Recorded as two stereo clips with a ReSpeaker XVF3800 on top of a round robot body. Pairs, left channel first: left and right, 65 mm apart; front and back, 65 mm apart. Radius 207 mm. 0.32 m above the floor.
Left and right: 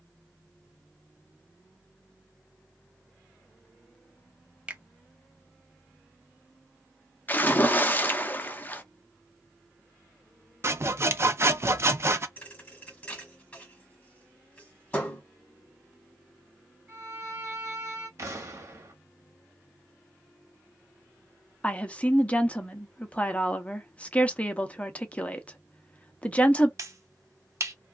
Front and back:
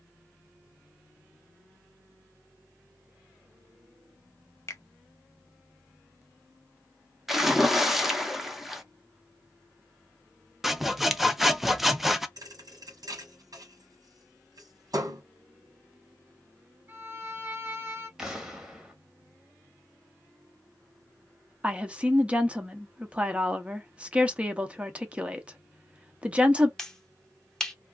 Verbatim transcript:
"I have seen the gentleman," replied Oliver, scarcely able to articulate. "The gentle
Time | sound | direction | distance
4.7 | a finger snap | 25° right | 1.0 m
7.3 | a splash | 95° left | 0.9 m
10.6 | sawing | 95° right | 0.8 m
12.4 | a thud | 160° left | 1.5 m
16.9 | a violin | 130° right | 1.9 m
18.2 | an explosion | 105° right | 1.5 m
21.6 | a woman speaking | 135° left | 0.9 m
26.8 | a finger snap | 80° right | 1.2 m